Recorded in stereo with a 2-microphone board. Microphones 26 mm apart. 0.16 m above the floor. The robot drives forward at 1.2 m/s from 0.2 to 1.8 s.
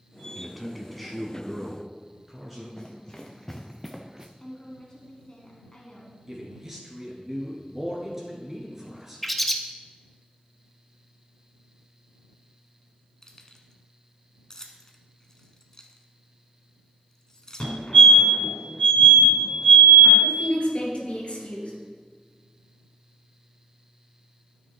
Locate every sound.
0.3 s a man speaking: centre (ahead or behind), 1.1 m
2.8 s running footsteps: 30° left (ahead or behind), 1.8 m; by 4.3 s 20° right (ahead or behind), 0.9 m
4.4 s a woman speaking: 30° left (ahead or behind), 1.5 m
6.3 s a man speaking: 15° right (ahead or behind), 2 m
9.2 s a bird: 5° left (ahead or behind), 0.6 m
13.2 s keys jangling: 25° left (ahead or behind), 0.9 m
17.6 s a fire alarm: 30° left (ahead or behind), 2.5 m
20.2 s a woman speaking: 55° left (ahead or behind), 3 m